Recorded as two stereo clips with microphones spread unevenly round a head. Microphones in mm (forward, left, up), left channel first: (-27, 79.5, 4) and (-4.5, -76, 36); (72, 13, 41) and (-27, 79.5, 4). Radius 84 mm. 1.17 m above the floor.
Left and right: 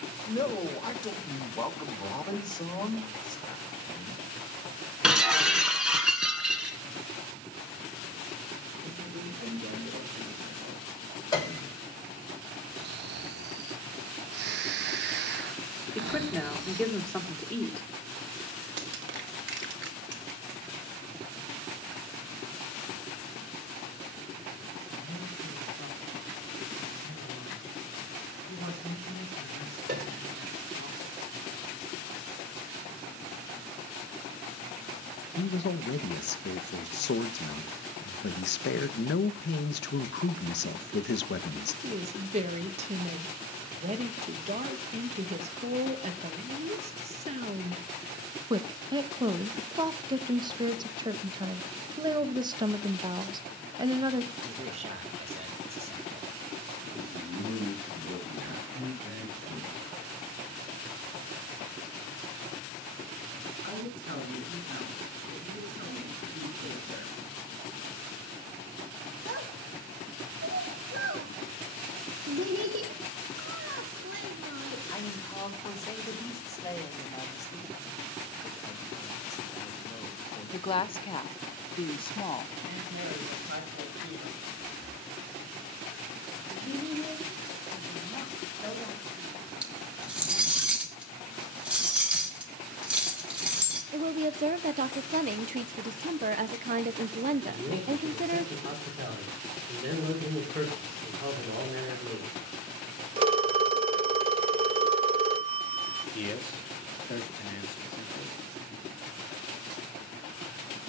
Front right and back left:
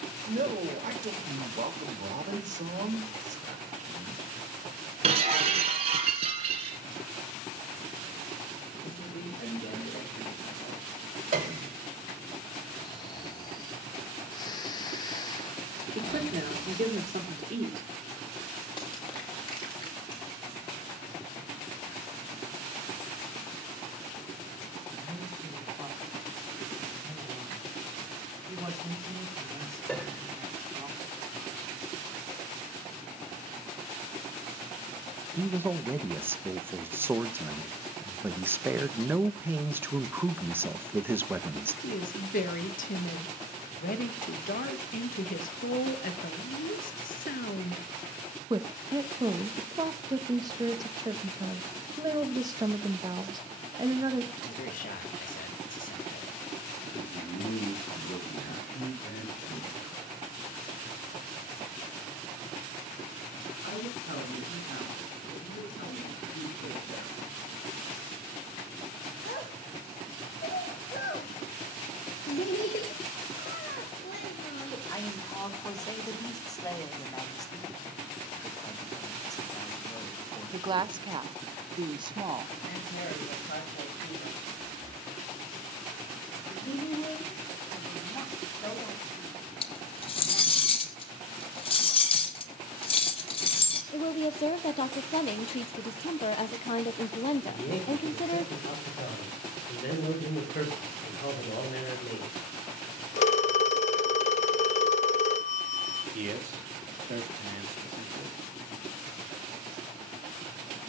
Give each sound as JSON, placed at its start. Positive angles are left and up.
{"t": 0.2, "sound": "a man speaking", "azimuth_deg": 160, "distance_m": 2.5}
{"t": 5.0, "sound": "breaking glass", "azimuth_deg": -155, "distance_m": 1.4}
{"t": 8.8, "sound": "a man speaking", "azimuth_deg": -35, "distance_m": 4.0}
{"t": 11.3, "sound": "a piano", "azimuth_deg": 165, "distance_m": 3.0}
{"t": 12.8, "sound": "snoring", "azimuth_deg": -105, "distance_m": 0.5}
{"t": 15.9, "sound": "a woman speaking", "azimuth_deg": 180, "distance_m": 3.0}
{"t": 18.8, "sound": "crushing", "azimuth_deg": -100, "distance_m": 1.6}
{"t": 24.9, "sound": "a man speaking", "azimuth_deg": 85, "distance_m": 4.0}
{"t": 29.9, "sound": "a piano", "azimuth_deg": -105, "distance_m": 1.4}
{"t": 35.4, "sound": "a man speaking", "azimuth_deg": 70, "distance_m": 0.7}
{"t": 41.8, "sound": "a woman speaking", "azimuth_deg": -25, "distance_m": 1.2}
{"t": 48.5, "sound": "a woman speaking", "azimuth_deg": -145, "distance_m": 0.8}
{"t": 54.4, "sound": "a man speaking", "azimuth_deg": -25, "distance_m": 1.9}
{"t": 56.9, "sound": "a man speaking", "azimuth_deg": -10, "distance_m": 7.0}
{"t": 63.6, "sound": "a woman speaking", "azimuth_deg": -40, "distance_m": 8.0}
{"t": 69.2, "sound": "a child speaking", "azimuth_deg": -60, "distance_m": 2.5}
{"t": 74.9, "sound": "a man speaking", "azimuth_deg": 30, "distance_m": 2.5}
{"t": 80.5, "sound": "a woman speaking", "azimuth_deg": 135, "distance_m": 0.7}
{"t": 82.7, "sound": "a man speaking", "azimuth_deg": -50, "distance_m": 5.0}
{"t": 84.6, "sound": "breathing", "azimuth_deg": -25, "distance_m": 8.0}
{"t": 86.4, "sound": "a woman speaking", "azimuth_deg": 20, "distance_m": 6.0}
{"t": 89.6, "sound": "cutlery clinking", "azimuth_deg": 0, "distance_m": 1.2}
{"t": 93.9, "sound": "a woman speaking", "azimuth_deg": -70, "distance_m": 0.6}
{"t": 97.5, "sound": "a man speaking", "azimuth_deg": -25, "distance_m": 4.5}
{"t": 103.2, "sound": "a phone ringing", "azimuth_deg": -25, "distance_m": 0.5}
{"t": 106.1, "sound": "a man speaking", "azimuth_deg": 135, "distance_m": 1.9}